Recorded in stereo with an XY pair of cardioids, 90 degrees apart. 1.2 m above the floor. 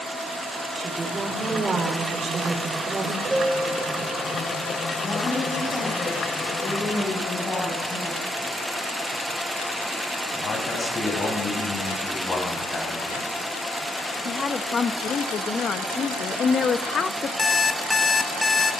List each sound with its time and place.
0.8 s a woman speaking: 45° right, 4 m
3.3 s a piano: 20° right, 10 m
5.0 s a woman speaking: 30° left, 9 m
10.4 s a man speaking: 45° left, 7 m
14.2 s a woman speaking: 45° left, 1.1 m
17.4 s an alarm clock: 35° left, 1.0 m